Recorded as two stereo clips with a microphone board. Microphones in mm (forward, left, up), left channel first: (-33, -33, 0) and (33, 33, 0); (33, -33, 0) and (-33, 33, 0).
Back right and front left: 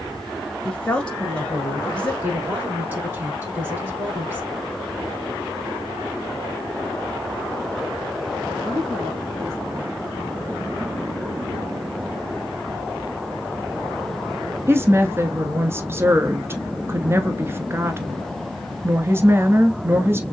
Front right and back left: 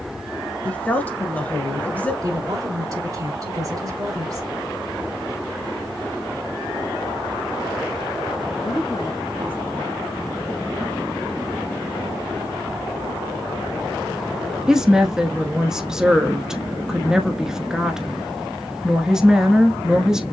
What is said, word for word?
He felt them the hold as if they were offering him to the tank to visit his brothers. His method, when once observed, could never be forgotten, nor his manner, nor his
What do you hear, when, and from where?
0.7 s a woman speaking: 80° right, 1.6 m
2.2 s a woman speaking: 110° left, 2.5 m
8.6 s a woman speaking: 50° right, 2.5 m
14.7 s a woman speaking: 60° left, 1.1 m